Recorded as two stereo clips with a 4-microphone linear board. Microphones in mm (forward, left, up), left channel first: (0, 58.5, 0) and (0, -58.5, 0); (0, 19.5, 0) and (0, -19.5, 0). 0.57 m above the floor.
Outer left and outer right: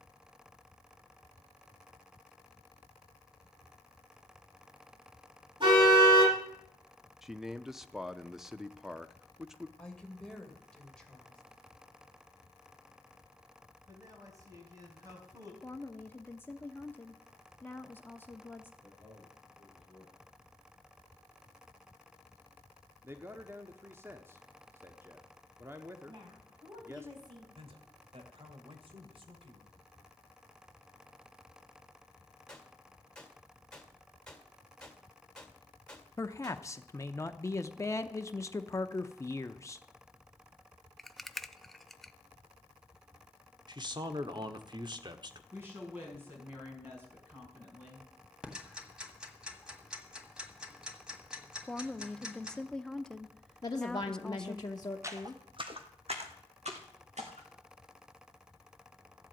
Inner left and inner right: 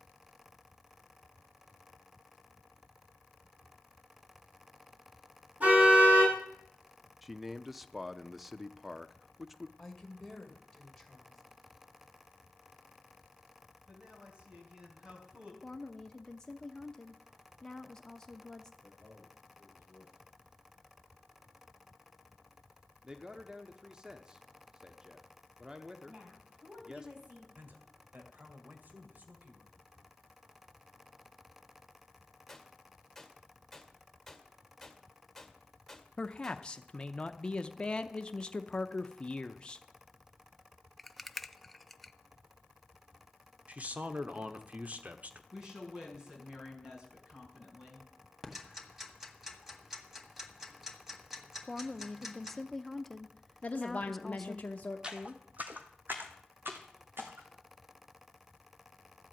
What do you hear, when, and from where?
5.6 s a car horn: 45° right (ahead or behind), 8 m
7.2 s a man speaking: 5° right (ahead or behind), 0.6 m
9.8 s a woman speaking: 5° left (ahead or behind), 2.5 m
13.9 s a man speaking: 30° right (ahead or behind), 4 m
15.6 s a woman speaking: 20° left (ahead or behind), 0.8 m
18.8 s a man speaking: 60° right (ahead or behind), 9 m
23.0 s a man speaking: 20° right (ahead or behind), 0.9 m
26.1 s a woman speaking: 40° right (ahead or behind), 3.5 m
27.6 s a man speaking: 50° right (ahead or behind), 2 m
32.5 s a gunshot: 5° left (ahead or behind), 2.0 m
36.2 s a man speaking: 25° left (ahead or behind), 0.6 m
41.0 s a rattle: centre (ahead or behind), 0.5 m
43.7 s a man speaking: 40° right (ahead or behind), 1.2 m
45.5 s a woman speaking: 20° right (ahead or behind), 4.5 m
48.4 s ticking: 5° right (ahead or behind), 1.7 m
51.7 s a woman speaking: 5° left (ahead or behind), 0.7 m
53.6 s a woman speaking: 35° left (ahead or behind), 0.8 m
55.0 s footsteps: 25° right (ahead or behind), 1.2 m; by 57.5 s 75° right (ahead or behind), 3 m